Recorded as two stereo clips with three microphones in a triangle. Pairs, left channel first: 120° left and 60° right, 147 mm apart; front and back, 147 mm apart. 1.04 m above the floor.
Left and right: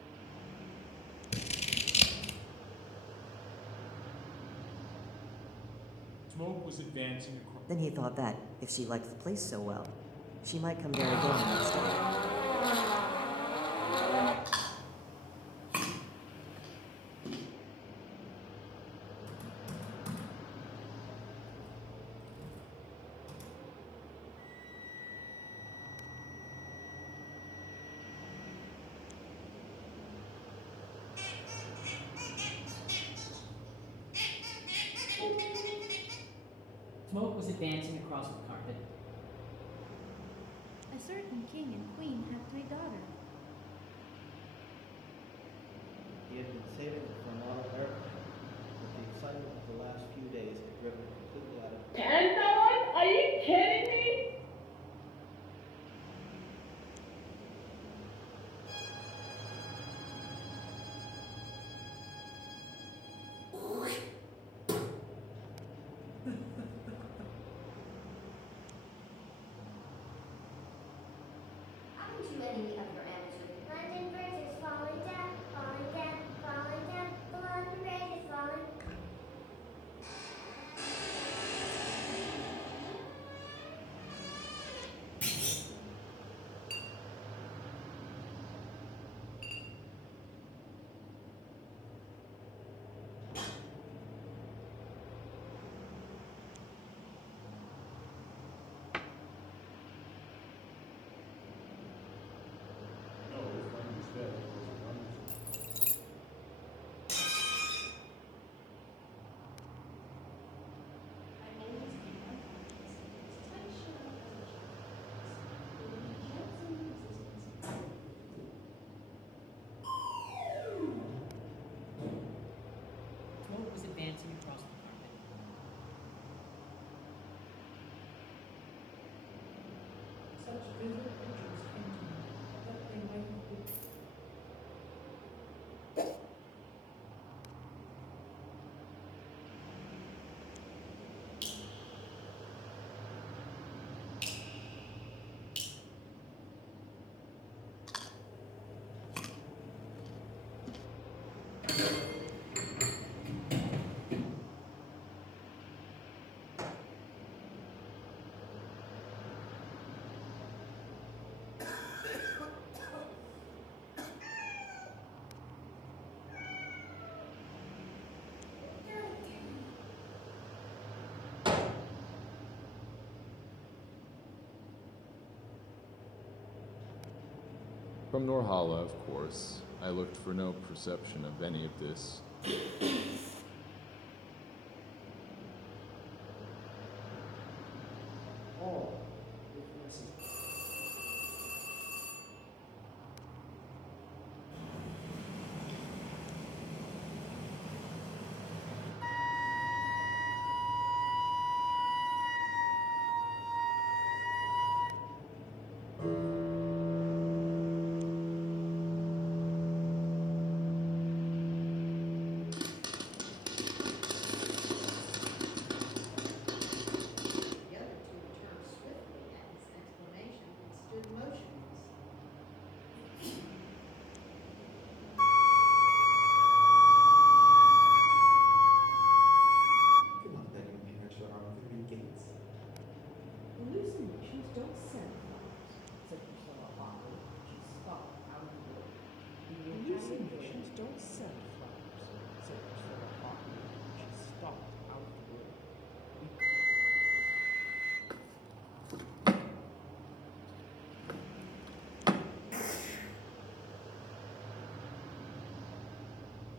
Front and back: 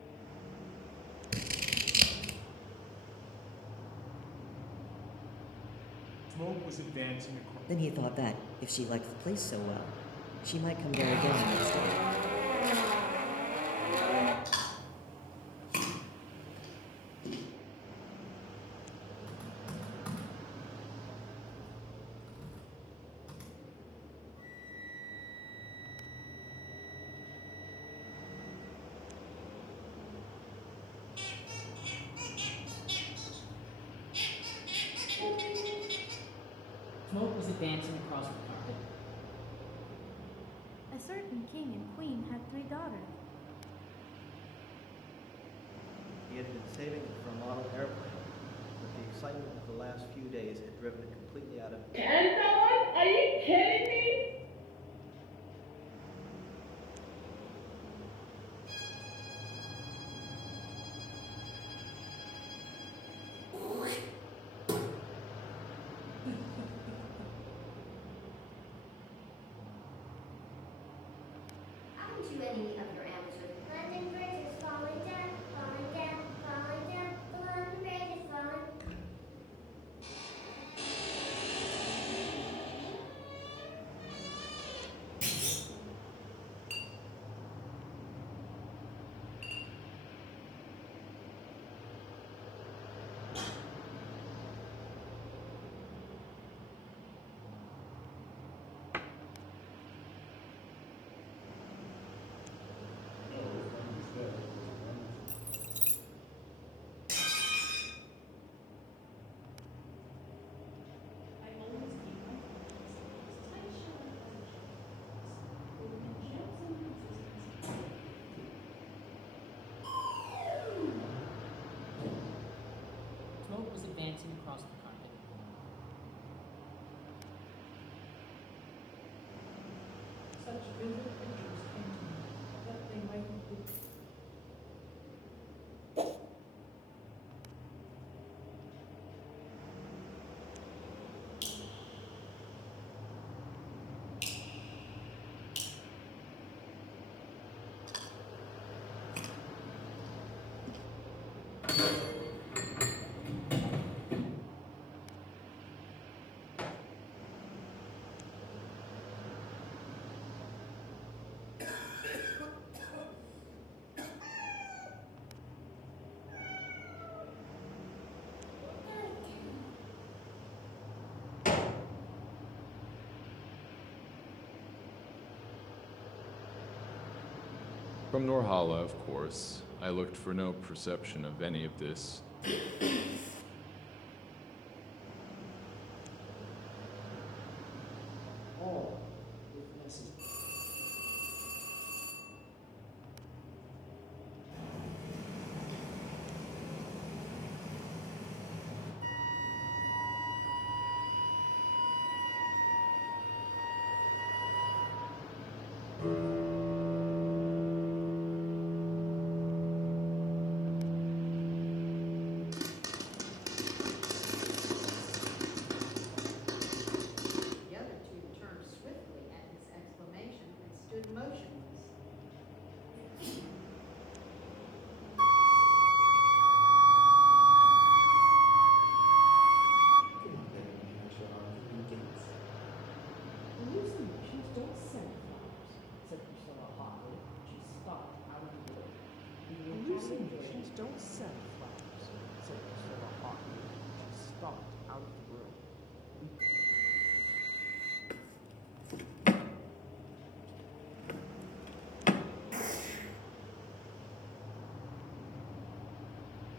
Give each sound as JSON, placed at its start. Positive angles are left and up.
{"t": 1.3, "sound": "scissors", "azimuth_deg": 165, "distance_m": 0.8}
{"t": 6.3, "sound": "a man speaking", "azimuth_deg": -115, "distance_m": 1.6}
{"t": 7.7, "sound": "a man speaking", "azimuth_deg": 10, "distance_m": 0.8}
{"t": 10.9, "sound": "a zipper", "azimuth_deg": 175, "distance_m": 1.1}
{"t": 14.4, "sound": "chewing", "azimuth_deg": 20, "distance_m": 2.5}
{"t": 19.3, "sound": "typing on a keyboard", "azimuth_deg": -100, "distance_m": 3.0}
{"t": 24.4, "sound": "a flute", "azimuth_deg": 135, "distance_m": 3.5}
{"t": 31.2, "sound": "a squeak", "azimuth_deg": -130, "distance_m": 2.0}
{"t": 35.2, "sound": "a piano", "azimuth_deg": 175, "distance_m": 4.0}
{"t": 37.1, "sound": "a man speaking", "azimuth_deg": -25, "distance_m": 1.4}
{"t": 40.9, "sound": "a woman speaking", "azimuth_deg": -75, "distance_m": 1.1}
{"t": 46.3, "sound": "a man speaking", "azimuth_deg": -90, "distance_m": 1.5}
{"t": 51.9, "sound": "a shout", "azimuth_deg": -175, "distance_m": 1.9}
{"t": 58.6, "sound": "a violin", "azimuth_deg": 170, "distance_m": 4.0}
{"t": 63.5, "sound": "throat clearing", "azimuth_deg": -120, "distance_m": 1.9}
{"t": 66.2, "sound": "a giggle", "azimuth_deg": -170, "distance_m": 2.5}
{"t": 72.0, "sound": "a woman speaking", "azimuth_deg": 180, "distance_m": 5.5}
{"t": 73.7, "sound": "singing", "azimuth_deg": -170, "distance_m": 4.5}
{"t": 78.8, "sound": "a squeak", "azimuth_deg": 50, "distance_m": 1.7}
{"t": 85.2, "sound": "a clunk", "azimuth_deg": -160, "distance_m": 4.5}
{"t": 86.7, "sound": "a clink", "azimuth_deg": 140, "distance_m": 2.0}
{"t": 93.2, "sound": "a whoosh", "azimuth_deg": 130, "distance_m": 5.5}
{"t": 98.9, "sound": "a cupboard door", "azimuth_deg": -135, "distance_m": 0.6}
{"t": 103.2, "sound": "a man speaking", "azimuth_deg": 25, "distance_m": 4.0}
{"t": 105.3, "sound": "keys jangling", "azimuth_deg": 140, "distance_m": 0.6}
{"t": 107.1, "sound": "dishes clattering", "azimuth_deg": 165, "distance_m": 4.5}
{"t": 111.4, "sound": "a woman speaking", "azimuth_deg": -150, "distance_m": 3.5}
{"t": 117.6, "sound": "breathing", "azimuth_deg": 50, "distance_m": 3.5}
{"t": 119.8, "sound": "crushing", "azimuth_deg": 60, "distance_m": 4.0}
{"t": 123.4, "sound": "a man speaking", "azimuth_deg": 120, "distance_m": 1.5}
{"t": 130.4, "sound": "a woman speaking", "azimuth_deg": -85, "distance_m": 2.5}
{"t": 133.7, "sound": "a dropped coin", "azimuth_deg": -75, "distance_m": 3.0}
{"t": 136.0, "sound": "a whoosh", "azimuth_deg": 130, "distance_m": 0.6}
{"t": 141.4, "sound": "dripping", "azimuth_deg": 40, "distance_m": 3.0}
{"t": 147.9, "sound": "chewing", "azimuth_deg": -155, "distance_m": 0.8}
{"t": 151.6, "sound": "a bell", "azimuth_deg": -80, "distance_m": 2.0}
{"t": 156.6, "sound": "a gunshot", "azimuth_deg": -65, "distance_m": 0.7}
{"t": 161.6, "sound": "a cough", "azimuth_deg": -175, "distance_m": 1.9}
{"t": 164.2, "sound": "a cat meowing", "azimuth_deg": 120, "distance_m": 2.0}
{"t": 168.8, "sound": "a child speaking", "azimuth_deg": -55, "distance_m": 3.0}
{"t": 171.4, "sound": "a gunshot", "azimuth_deg": -10, "distance_m": 1.1}
{"t": 178.1, "sound": "a man speaking", "azimuth_deg": 90, "distance_m": 0.5}
{"t": 182.4, "sound": "throat clearing", "azimuth_deg": -20, "distance_m": 0.8}
{"t": 188.6, "sound": "a man speaking", "azimuth_deg": 40, "distance_m": 3.5}
{"t": 190.2, "sound": "a phone ringing", "azimuth_deg": 160, "distance_m": 6.5}
{"t": 194.5, "sound": "boiling", "azimuth_deg": 70, "distance_m": 5.5}
{"t": 199.0, "sound": "a flute", "azimuth_deg": -155, "distance_m": 1.1}
{"t": 206.0, "sound": "a piano", "azimuth_deg": 175, "distance_m": 6.0}
{"t": 212.5, "sound": "a pop", "azimuth_deg": -120, "distance_m": 0.7}
{"t": 217.7, "sound": "a woman speaking", "azimuth_deg": 100, "distance_m": 4.0}
{"t": 222.9, "sound": "a sneeze", "azimuth_deg": 120, "distance_m": 6.0}
{"t": 225.2, "sound": "a flute", "azimuth_deg": 165, "distance_m": 0.7}
{"t": 230.1, "sound": "a man speaking", "azimuth_deg": -30, "distance_m": 3.0}
{"t": 233.6, "sound": "a woman speaking", "azimuth_deg": -30, "distance_m": 1.4}
{"t": 239.7, "sound": "a woman speaking", "azimuth_deg": 120, "distance_m": 0.9}
{"t": 246.4, "sound": "a flute", "azimuth_deg": -140, "distance_m": 0.8}
{"t": 248.1, "sound": "a drawer", "azimuth_deg": -5, "distance_m": 0.5}
{"t": 252.5, "sound": "a gunshot", "azimuth_deg": 150, "distance_m": 1.1}